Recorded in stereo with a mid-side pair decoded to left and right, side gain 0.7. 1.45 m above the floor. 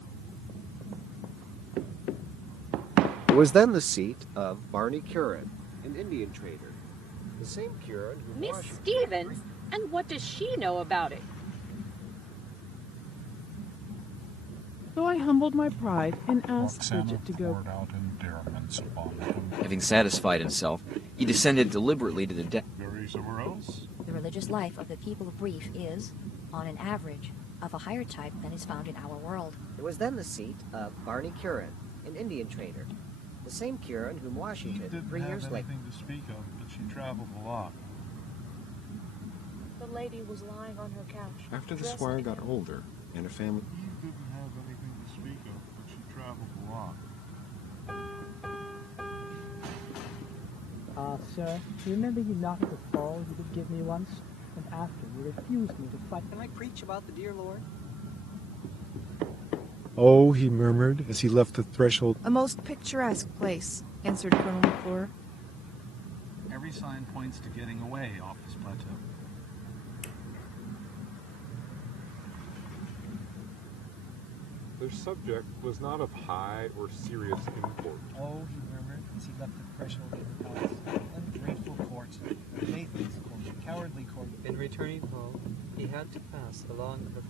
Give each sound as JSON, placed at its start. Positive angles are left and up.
{"t": 3.3, "sound": "a man speaking", "azimuth_deg": -20}
{"t": 8.3, "sound": "a woman speaking", "azimuth_deg": -15}
{"t": 15.0, "sound": "a woman speaking", "azimuth_deg": 25}
{"t": 16.6, "sound": "a man speaking", "azimuth_deg": -65}
{"t": 19.6, "sound": "a man speaking", "azimuth_deg": -5}
{"t": 22.7, "sound": "a man speaking", "azimuth_deg": -55}
{"t": 24.1, "sound": "a woman speaking", "azimuth_deg": 50}
{"t": 29.8, "sound": "a man speaking", "azimuth_deg": -35}
{"t": 34.6, "sound": "a man speaking", "azimuth_deg": 15}
{"t": 39.8, "sound": "a woman speaking", "azimuth_deg": -10}
{"t": 41.5, "sound": "a man speaking", "azimuth_deg": 65}
{"t": 43.7, "sound": "a man speaking", "azimuth_deg": -40}
{"t": 47.9, "sound": "a piano", "azimuth_deg": 5}
{"t": 51.0, "sound": "a man speaking", "azimuth_deg": 40}
{"t": 56.3, "sound": "a man speaking", "azimuth_deg": 70}
{"t": 60.0, "sound": "a man speaking", "azimuth_deg": -15}
{"t": 62.2, "sound": "a woman speaking", "azimuth_deg": -5}
{"t": 66.5, "sound": "a man speaking", "azimuth_deg": -25}
{"t": 70.0, "sound": "a finger snap", "azimuth_deg": 30}
{"t": 74.8, "sound": "a man speaking", "azimuth_deg": -65}
{"t": 78.1, "sound": "a man speaking", "azimuth_deg": -5}
{"t": 84.4, "sound": "a man speaking", "azimuth_deg": -70}